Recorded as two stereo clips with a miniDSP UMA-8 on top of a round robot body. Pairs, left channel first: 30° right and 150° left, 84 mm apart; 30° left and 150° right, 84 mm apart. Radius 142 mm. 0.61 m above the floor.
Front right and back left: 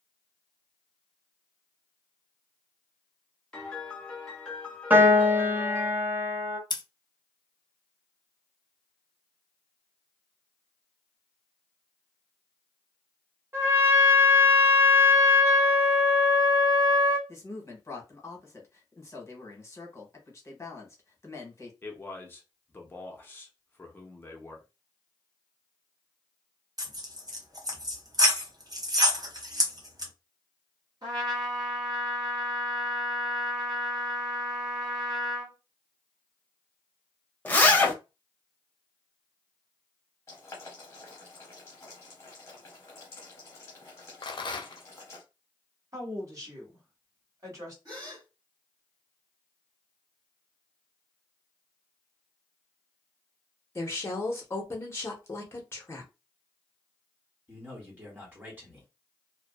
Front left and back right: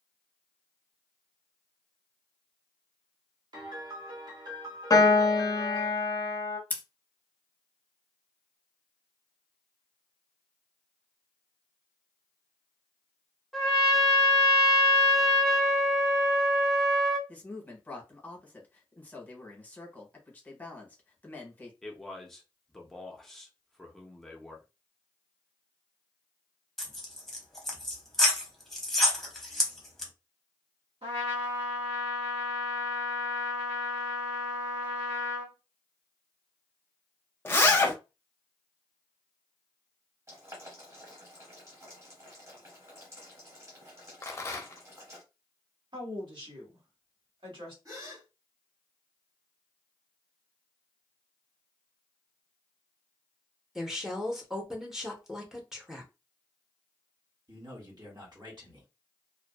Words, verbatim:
This movement brought them opposite, and so they were in a circle, at which they balanced. The men faced... It was the boss for whom they worked. How old is you? Address. Their shells opened and shut like a trap. You know you dare not write to me.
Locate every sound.
3.5 s a piano: 110° right, 0.6 m
4.9 s a piano: 80° left, 0.6 m
6.7 s scissors: 35° right, 1.0 m
13.5 s a trumpet: 115° left, 1.1 m
17.3 s a woman speaking: 25° right, 1.1 m
21.8 s a man speaking: 50° right, 0.7 m
26.8 s tearing paper: 115° left, 1.1 m
31.0 s a trumpet: 170° right, 1.4 m
37.5 s a zipper: 15° left, 0.8 m
40.3 s boiling: 95° right, 0.8 m
44.2 s a rattle: 25° right, 0.6 m
45.9 s a woman speaking: 160° right, 1.7 m
47.9 s a gasp: 170° left, 2 m
53.8 s a woman speaking: 70° right, 0.8 m
57.5 s a man speaking: 145° right, 2.0 m